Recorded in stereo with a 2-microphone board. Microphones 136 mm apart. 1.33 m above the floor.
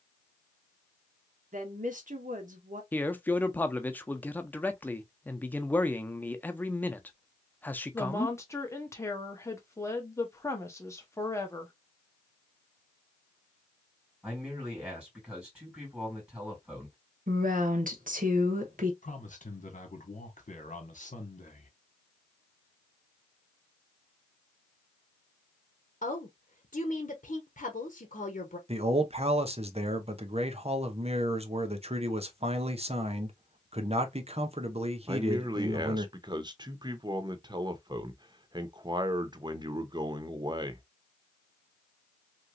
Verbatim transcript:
Then Mister Woods, what... Here Fyodor Pavlovitch will get up directly and begin worrying me every minute. Has she come? The monster in terror had fled the premises forever. I merely asked because two people on the telephone... Round two... Be promised him that I would walk there on a Sunday. Oh, do you mean the pink pebbles you call your... Br the old palace is there, but the great hall of mirrors where the treaty was finally signed could not be comfortably heated. I merely asked winter. Because two people on the telephone inquired when you were going away.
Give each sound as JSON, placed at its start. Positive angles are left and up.
{"t": 1.5, "sound": "a woman speaking", "side_deg": -75, "distance_m": 1.2}
{"t": 2.9, "sound": "a man speaking", "side_deg": 15, "distance_m": 0.6}
{"t": 7.9, "sound": "a woman speaking", "side_deg": 20, "distance_m": 1.0}
{"t": 14.2, "sound": "a man speaking", "side_deg": -10, "distance_m": 2.5}
{"t": 17.3, "sound": "a woman speaking", "side_deg": -85, "distance_m": 1.2}
{"t": 19.0, "sound": "a man speaking", "side_deg": 65, "distance_m": 1.2}
{"t": 26.0, "sound": "a woman speaking", "side_deg": 70, "distance_m": 1.0}
{"t": 28.7, "sound": "a man speaking", "side_deg": -50, "distance_m": 0.7}
{"t": 35.1, "sound": "a man speaking", "side_deg": -30, "distance_m": 0.7}